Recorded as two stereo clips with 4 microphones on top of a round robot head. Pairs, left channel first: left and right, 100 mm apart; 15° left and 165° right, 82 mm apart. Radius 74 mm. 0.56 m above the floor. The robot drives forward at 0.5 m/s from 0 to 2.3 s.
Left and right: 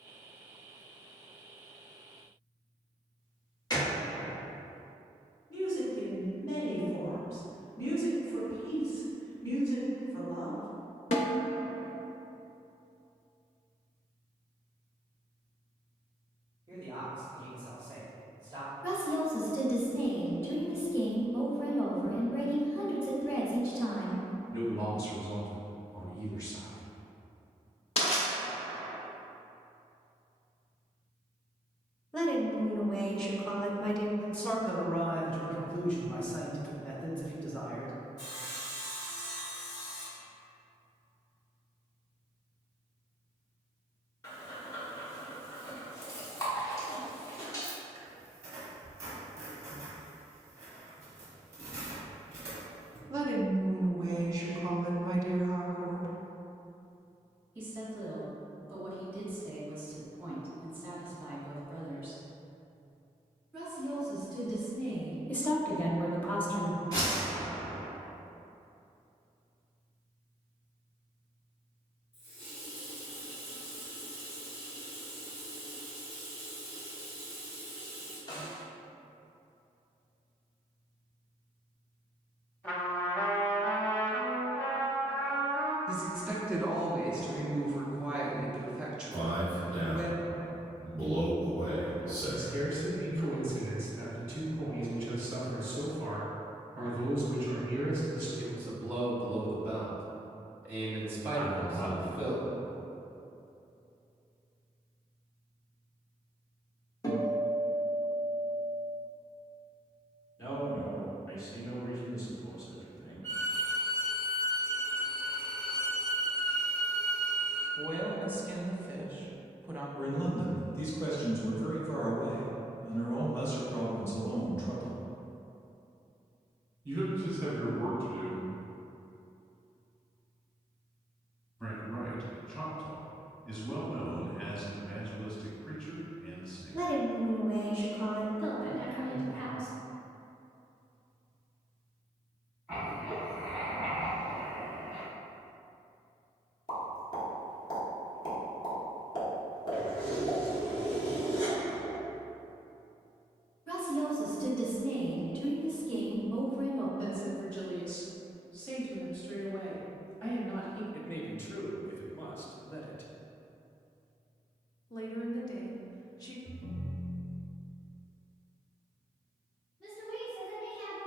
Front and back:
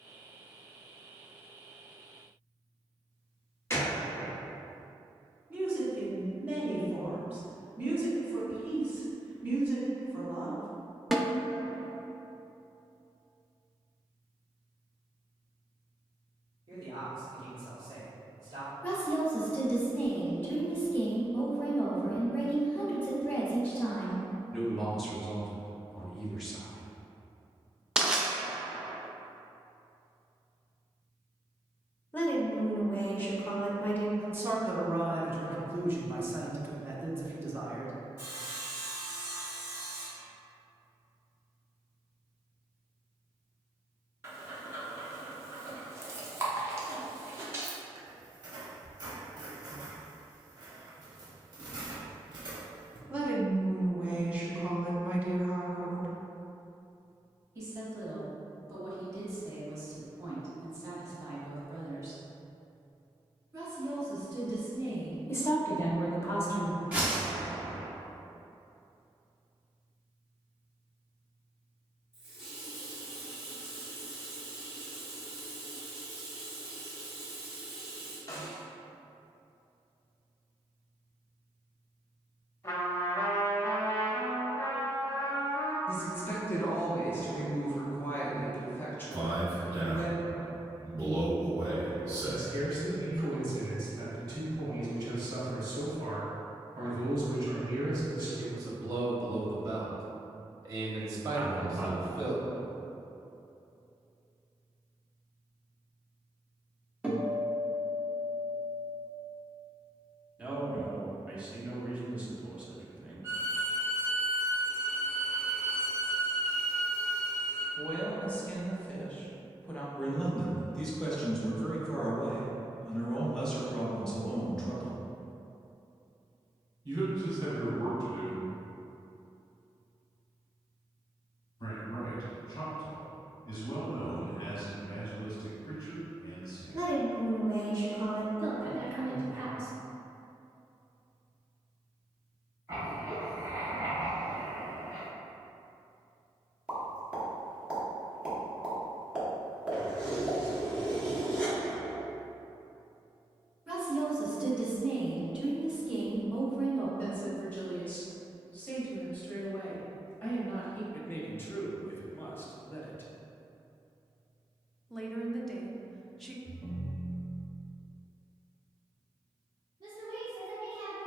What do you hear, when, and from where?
3.7 s a gunshot: 60° left, 1.1 m
5.5 s a woman speaking: 135° left, 1.3 m
11.1 s a snare drum: 105° left, 0.7 m
16.7 s a man speaking: 145° right, 1.8 m
18.8 s a woman speaking: 50° left, 1.2 m
24.5 s a man speaking: 105° left, 1.3 m
28.0 s crushing: 115° left, 0.8 m
32.1 s a woman speaking: 15° left, 0.6 m
34.2 s a man speaking: 160° left, 0.7 m
38.2 s sawing: 135° left, 1.6 m
44.2 s breathing: 140° left, 0.9 m
48.0 s a squeak: 145° right, 0.8 m
53.1 s a woman speaking: 110° right, 0.7 m
57.5 s a woman speaking: 150° right, 1.2 m
63.5 s a woman speaking: 175° right, 1.7 m
65.3 s a woman speaking: 30° left, 0.8 m
66.9 s a whoosh: 125° left, 1.4 m
72.1 s a running tap: 110° left, 2.0 m
78.3 s a snare drum: 60° left, 0.8 m
82.6 s a trumpet: 25° left, 1.0 m
85.9 s a woman speaking: 20° right, 0.9 m
89.1 s a man speaking: 150° left, 1.8 m
92.2 s a man speaking: 150° right, 1.5 m
98.4 s a man speaking: 150° right, 0.9 m
101.3 s a man speaking: 145° left, 0.7 m
107.0 s a guitar: 125° left, 1.1 m
110.4 s a man speaking: 130° left, 1.1 m
113.2 s a violin: 155° left, 1.0 m
117.8 s a woman speaking: 40° right, 0.6 m
120.0 s a man speaking: 85° left, 1.0 m
126.8 s a man speaking: 150° right, 1.4 m
131.6 s a man speaking: 10° left, 1.2 m
136.7 s a woman speaking: 155° right, 1.6 m
138.4 s a woman speaking: 160° left, 0.7 m
142.7 s writing: 165° right, 1.8 m
146.7 s a pop: 120° left, 1.0 m
149.7 s keys jangling: 90° left, 1.1 m
153.7 s a woman speaking: 140° left, 1.1 m
157.0 s a woman speaking: 35° left, 1.2 m
160.9 s a man speaking: 45° left, 0.7 m
164.9 s a woman speaking: 100° left, 0.7 m
166.4 s a ringtone: 80° left, 0.6 m
169.8 s a woman speaking: 175° left, 1.1 m